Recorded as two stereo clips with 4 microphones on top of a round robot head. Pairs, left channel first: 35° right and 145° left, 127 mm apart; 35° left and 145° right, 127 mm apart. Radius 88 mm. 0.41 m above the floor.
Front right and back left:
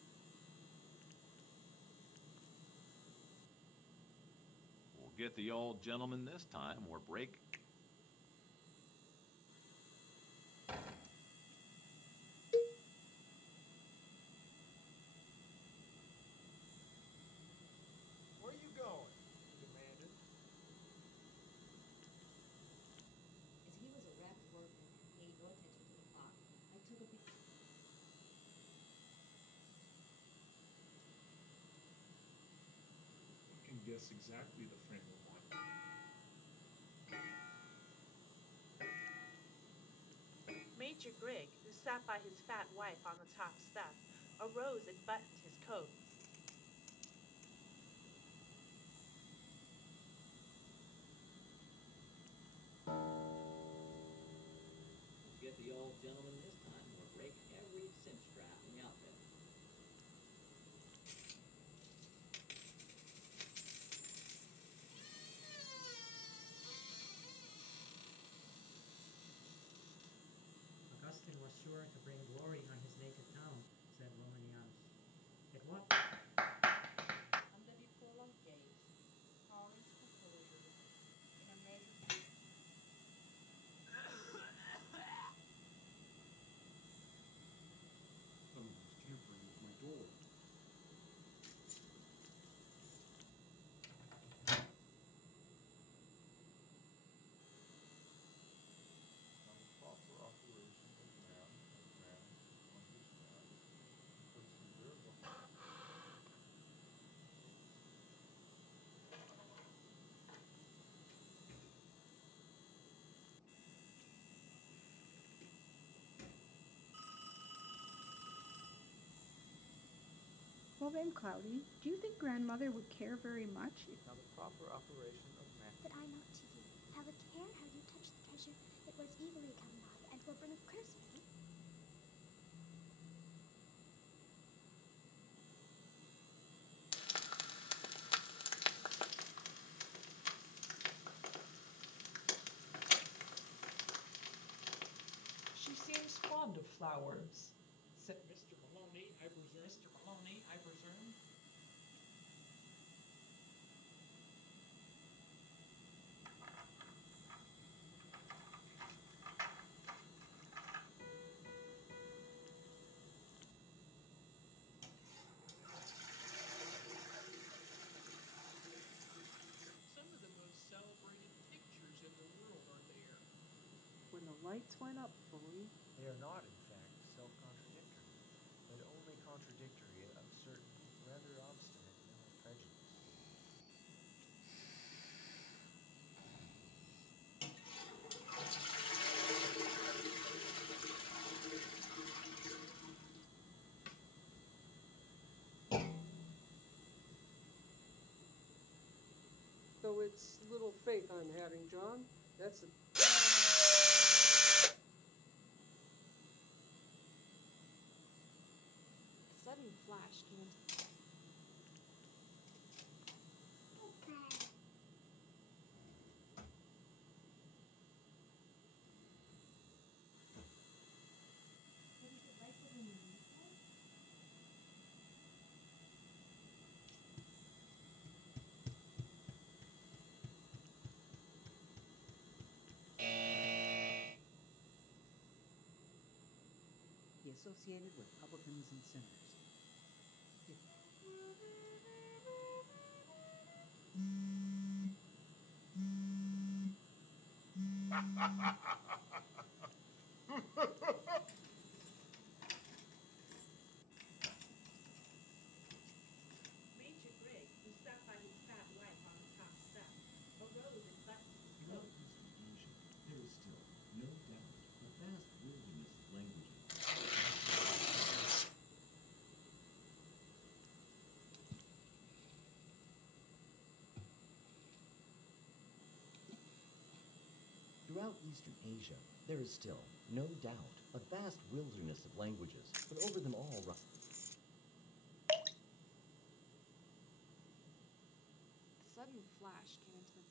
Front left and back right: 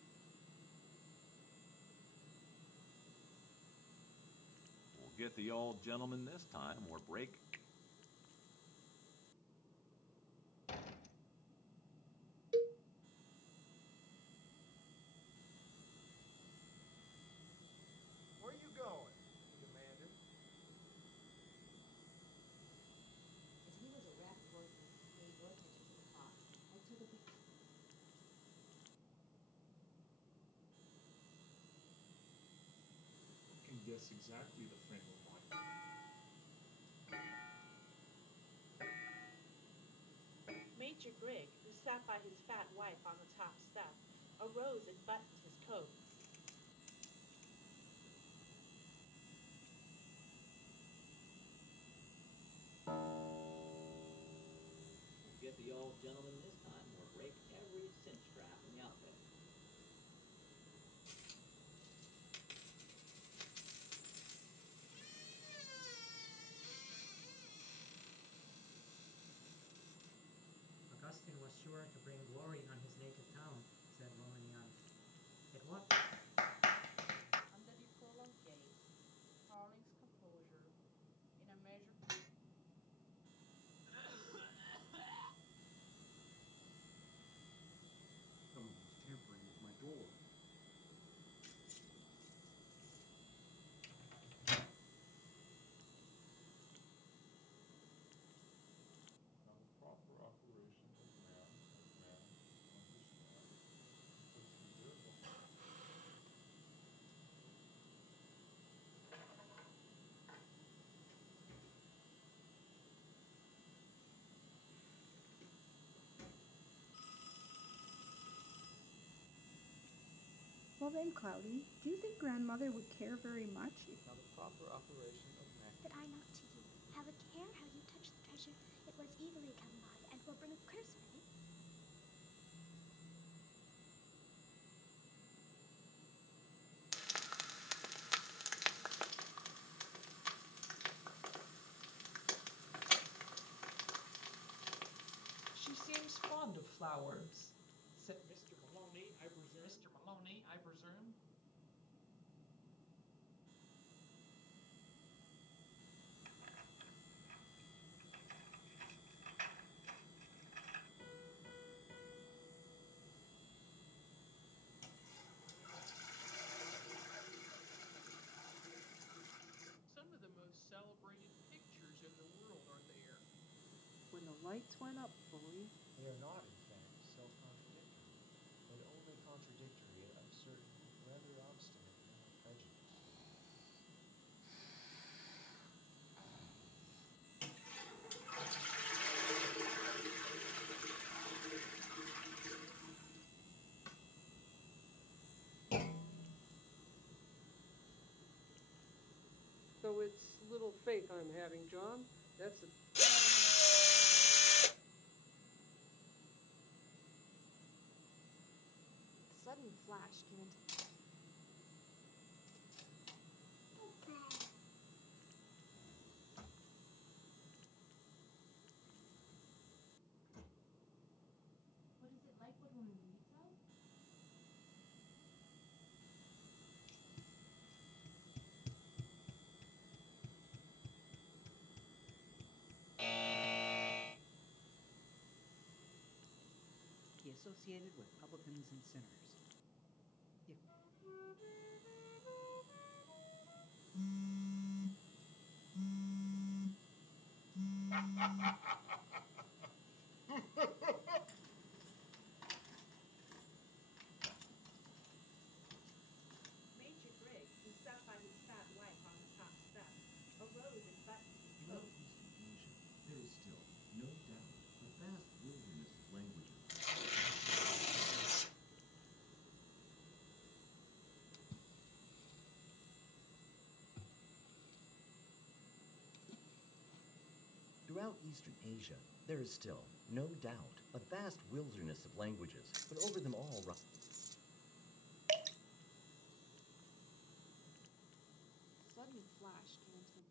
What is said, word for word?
We'll get the old gentleman this time. We're break. Where you going? He demanded. As he was a rapid worker, he paid no attention to the clock and took a big... I can guess exactly the frame of mind. Major Grigg, who sat by his fat wife on the top step, arose and buttoned his coat. Get the old gentleman this time. We'll break every cinch strap in the outfit. Augustine was sure to bring glory on his native town, said Romanianus. It was... Under the prolonged gaze, Harlan's composure, in a measure... Someone was tampering with my door. Now the proper operation of man as man is to understand and place the variable. Well then, Cloudy, do you think grandmother would care very much if... Now the proper operation of man... But I know what you do. Have a care how you touch the treasure. It was evilly come by, and will bring a curse, Betty. She seems fond of flowers, said Mister Maloney, I presume. Mister Maloney, I presume. Some of the most celebrated pictures in the world are there. When the lights went up fully... They are not, in fact, self-contradictory, but only contradictory of a certain rather obstinate mental prejudice. So it's little faith I'm having, John. That's a... A sudden flash came into... Okay. What is it like over in the riverside? He associated with publicans and sinners. If Major Grigg, who sat by his fat wife on the top step, arose and buttoned his coat. Throughout Eastern Asia, there is still, no doubt, a vast wilderness of languages. Throughout Eastern Asia, there is still, no doubt, a vast wilderness of languages, but over them all... A sudden flash came into the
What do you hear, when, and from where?
4.9 s a man speaking: 65° left, 0.8 m
7.5 s a finger snap: 165° left, 0.9 m
10.7 s a door slam: 65° left, 2 m
12.5 s a cowbell: 95° right, 0.6 m
18.4 s a man speaking: 70° right, 1.8 m
23.6 s a woman speaking: 15° right, 5.5 m
27.3 s a snare drum: 20° right, 9 m
33.5 s a man speaking: 20° right, 6 m
35.5 s a clunk: 35° right, 8.5 m
40.8 s a woman speaking: 130° right, 1.6 m
46.0 s a crack: 20° left, 3 m
52.9 s a guitar: 40° right, 5 m
55.2 s a man speaking: 30° right, 8 m
61.1 s a dropped coin: 15° right, 5.5 m
64.9 s a squeak: 10° left, 3.5 m
70.9 s a man speaking: 45° right, 6 m
75.9 s a clap: 65° left, 2.0 m
77.5 s a woman speaking: 45° right, 2.5 m
82.0 s dripping: 80° right, 0.7 m
83.9 s a cough: 100° right, 1.3 m
88.5 s a man speaking: 20° right, 4.5 m
91.4 s keys jangling: 5° left, 3.5 m
93.8 s a microwave: 25° left, 3 m
99.4 s a man speaking: 35° left, 2 m
105.2 s breathing: 140° right, 1.0 m
109.0 s a rattle: 35° right, 2 m
111.1 s a rattle: 30° right, 4.5 m
116.9 s a phone ringing: 70° left, 2.5 m
120.8 s a woman speaking: 160° right, 0.7 m
124.0 s a man speaking: 165° right, 1.2 m
125.8 s a woman speaking: 45° right, 1.0 m
131.3 s a phone buzzing: 10° left, 3 m
136.9 s frying: 55° right, 1.4 m
138.9 s frying: 45° right, 3 m
145.6 s a woman speaking: 5° right, 3.5 m
148.2 s a man speaking: 45° right, 8.5 m
149.6 s a man speaking: 10° right, 4 m
156.2 s keys jangling: 155° right, 1.3 m
161.0 s a piano: 55° right, 4.5 m
164.8 s a toilet flushing: 90° left, 1.3 m
169.9 s a woman speaking: 45° right, 2 m
174.1 s a woman speaking: 100° left, 0.9 m
176.0 s a man speaking: 105° right, 1.7 m
182.8 s snoring: 45° right, 5 m
187.4 s a toilet flushing: 35° right, 1.7 m
193.9 s a snare drum: 30° right, 1.0 m
195.7 s a clunk: 25° left, 2 m
199.8 s a woman speaking: 155° left, 0.9 m
202.9 s a drill: 55° left, 0.6 m
209.3 s a woman speaking: 20° right, 1.1 m
210.7 s a camera shutter: 10° right, 5 m
213.8 s a child speaking: 15° right, 3 m
215.7 s a drawer: 20° right, 7.5 m
222.0 s a woman speaking: 25° right, 4.5 m
226.9 s tape being pulled: 70° left, 1.7 m
233.0 s a buzzer: 120° left, 0.5 m
237.2 s a man speaking: 40° right, 0.8 m
240.7 s a flute: 5° right, 1.2 m
243.9 s a phone buzzing: 25° right, 3.5 m
247.9 s laughter: 30° left, 1.7 m
251.3 s keys jangling: 50° right, 4.5 m
256.7 s a woman speaking: 30° right, 7.5 m
261.6 s a man speaking: 55° right, 3.5 m
266.7 s tearing paper: 5° left, 1.9 m
271.3 s a splash: 90° left, 1.2 m
277.9 s a man speaking: 125° left, 1.0 m
282.7 s keys jangling: 165° right, 0.7 m
285.3 s dripping: 145° right, 1.4 m
288.8 s a woman speaking: 55° left, 1.1 m